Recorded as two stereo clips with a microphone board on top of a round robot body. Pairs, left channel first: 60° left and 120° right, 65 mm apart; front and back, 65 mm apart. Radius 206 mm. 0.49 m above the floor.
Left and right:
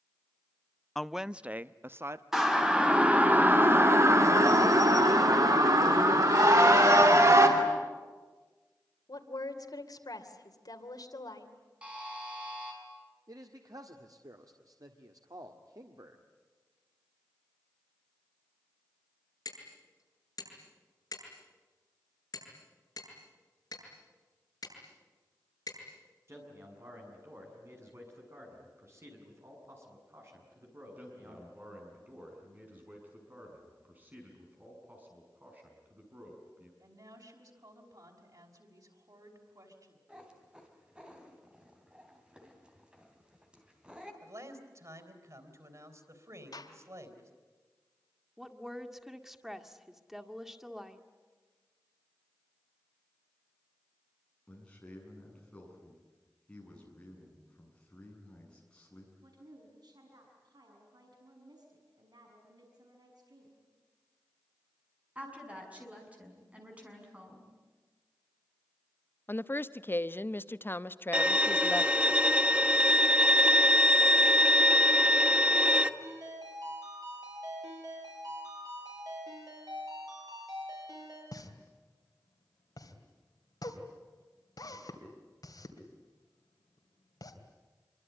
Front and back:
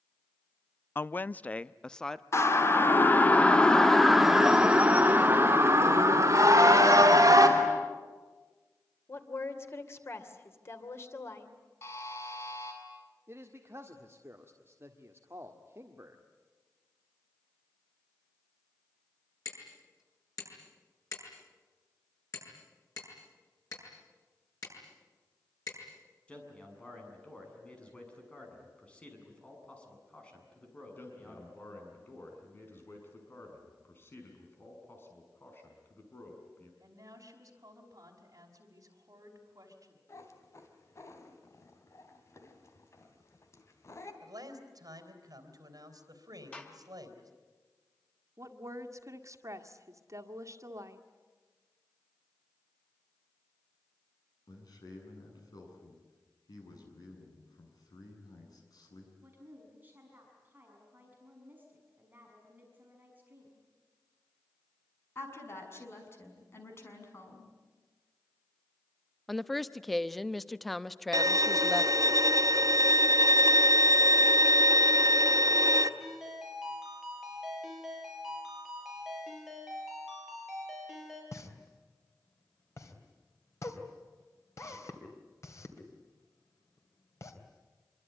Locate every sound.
0.9 s a woman speaking: 20° right, 0.7 m; by 2.2 s 80° right, 1.0 m
2.3 s a siren: 35° right, 3 m; by 7.5 s 150° right, 5 m
9.1 s a woman speaking: 50° left, 3 m
11.8 s a buzzer: 45° right, 7 m
13.3 s a man speaking: 130° right, 2.0 m
19.4 s hammering: 35° left, 8 m
26.3 s a man speaking: 70° right, 7.5 m
31.0 s a man speaking: 55° right, 5.5 m
36.8 s a woman speaking: 145° right, 5.5 m
40.1 s a cat meowing: 40° right, 3 m
44.2 s a man speaking: 155° right, 4 m
46.5 s a gunshot: 70° left, 2.5 m
48.4 s a woman speaking: 160° left, 2 m
54.5 s a man speaking: 15° right, 8.5 m
59.2 s a woman speaking: 115° right, 6 m
65.2 s a woman speaking: 50° right, 6 m
69.3 s a woman speaking: 90° left, 1.1 m
71.1 s a violin: 175° left, 1.9 m
76.0 s a ringtone: 95° right, 7.5 m
81.3 s a pop: 45° left, 3 m